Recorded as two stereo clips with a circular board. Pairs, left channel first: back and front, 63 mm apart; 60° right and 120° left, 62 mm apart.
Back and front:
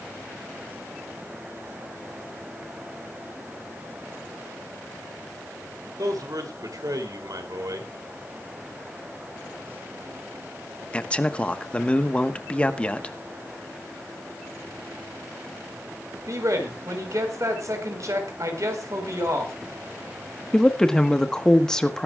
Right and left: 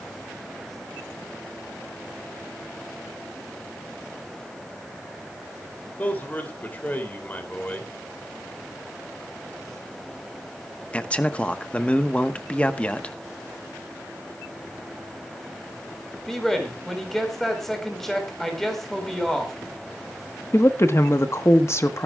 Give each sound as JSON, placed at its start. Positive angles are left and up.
{"t": 6.0, "sound": "a man speaking", "azimuth_deg": 0, "distance_m": 3.0}
{"t": 10.9, "sound": "a man speaking", "azimuth_deg": -120, "distance_m": 1.0}
{"t": 16.3, "sound": "a man speaking", "azimuth_deg": 25, "distance_m": 4.0}
{"t": 20.5, "sound": "a woman speaking", "azimuth_deg": -100, "distance_m": 1.2}